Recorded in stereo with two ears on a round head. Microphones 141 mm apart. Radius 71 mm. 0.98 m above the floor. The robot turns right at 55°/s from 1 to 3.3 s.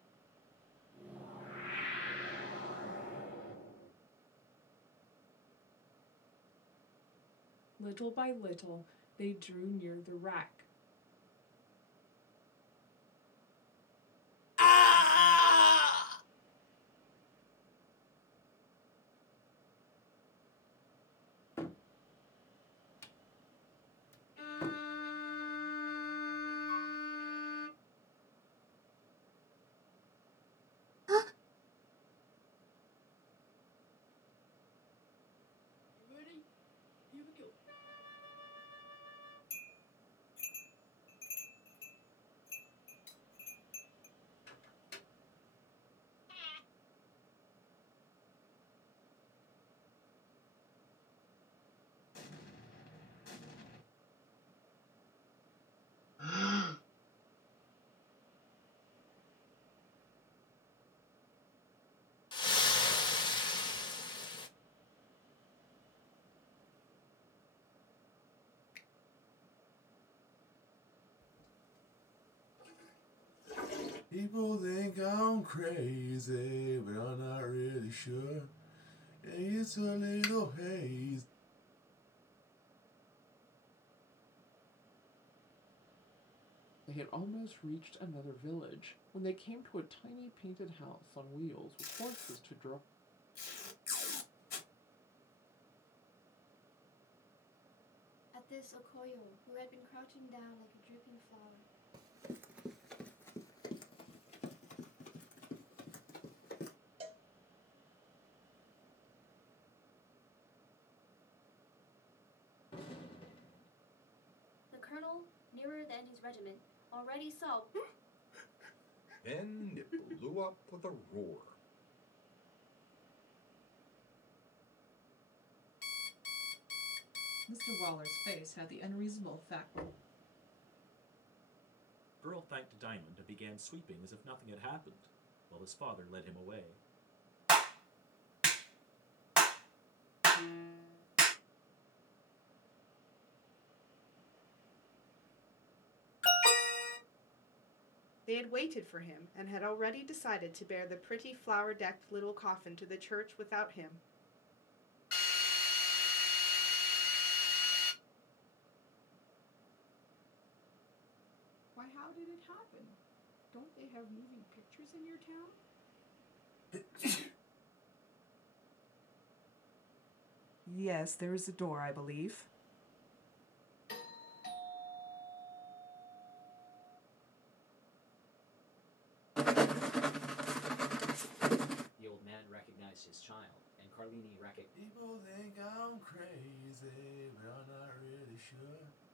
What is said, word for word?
Little by little, they drew near the rack. Ah! Ready? Here we go. People think I'm crazy, but I'm not really sure. It's a little haze. They had almost reached another village when they came to a tiny painted house on wheels with horses to draw. At this, Okoyo, who had been crouching down like a dripping flower, Colonel, nearer than his regiment, already saw. Then it blew up with a roar. Mister Waller's face had the unreasonable effect. Burl thanked Diamond and began sweeping as if nothing had happened, while his father led him away. They had waited for him, and had already decided to bear the pretty flower-decked little coffin to the church without him. Why, how did it happen? Don't they have moving pictures in your town? Yes, there is a door, I believe. His child, and Carlini recognized. People think I'm crazy, but I'm not really sure.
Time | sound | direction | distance
1.1 | a whoosh | straight ahead | 3 m
7.8 | a woman speaking | 70° left (ahead or behind) | 1.4 m
14.6 | a scream | 55° left (ahead or behind) | 1.0 m
21.6 | a cupboard door | 15° left (ahead or behind) | 0.5 m
24.4 | a violin | 65° left (ahead or behind) | 3.5 m
26.7 | a flute | 60° left (ahead or behind) | 0.7 m
31.1 | a gasp | 25° right (ahead or behind) | 0.5 m
36.0 | a child speaking | 70° left (ahead or behind) | 3.5 m
37.7 | a flute | 75° left (ahead or behind) | 2.5 m
39.5 | a bell | 80° left | 3 m
43.1 | cutlery clinking | 55° left (ahead or behind) | 3.5 m
44.5 | a microwave | 75° left (ahead or behind) | 2 m
46.3 | breathing | 60° left (ahead or behind) | 3 m
52.1 | an explosion | 65° left (ahead or behind) | 1.6 m
56.2 | a gasp | 75° left (ahead or behind) | 2.5 m
62.3 | a splash | 30° left (ahead or behind) | 0.7 m
68.8 | a finger snap | 60° left (ahead or behind) | 0.8 m
71.2 | a toilet flushing | 70° left (ahead or behind) | 1.4 m
74.1 | singing | 60° left (ahead or behind) | 3.5 m
80.2 | a finger snap | 65° left (ahead or behind) | 1.4 m
86.9 | a woman speaking | 35° left (ahead or behind) | 0.7 m
91.8 | tape being pulled | 65° left (ahead or behind) | 1.7 m
98.3 | a woman speaking | 55° left (ahead or behind) | 2.5 m
101.9 | running footsteps | 30° right (ahead or behind) | 1.0 m
107.0 | a cowbell | 35° right (ahead or behind) | 0.9 m
112.7 | an explosion | 35° left (ahead or behind) | 1.0 m
114.7 | a woman speaking | 80° left | 2 m
117.7 | a giggle | 85° left | 1.1 m
119.2 | a man speaking | 50° left (ahead or behind) | 1.3 m
125.8 | an alarm clock | 75° left (ahead or behind) | 2.5 m
127.5 | a woman speaking | 65° left (ahead or behind) | 1.7 m
129.7 | knocking | 65° left (ahead or behind) | 4 m
132.2 | a man speaking | 50° right (ahead or behind) | 1.2 m
137.5 | a clap | 5° right (ahead or behind) | 1.2 m
140.3 | a piano | 60° left (ahead or behind) | 1.6 m
146.2 | an alarm | 60° left (ahead or behind) | 3.5 m
148.3 | a woman speaking | 45° left (ahead or behind) | 1.0 m
155.1 | a drill | 70° left (ahead or behind) | 4 m
161.8 | a woman speaking | 40° left (ahead or behind) | 1.6 m
166.7 | a sneeze | 65° left (ahead or behind) | 3 m
170.7 | a woman speaking | 10° left (ahead or behind) | 1.0 m
173.9 | a doorbell | 70° left (ahead or behind) | 3.5 m
179.4 | writing | 5° left (ahead or behind) | 0.5 m
182.0 | a man speaking | 55° left (ahead or behind) | 1.3 m
184.7 | singing | 70° left (ahead or behind) | 3 m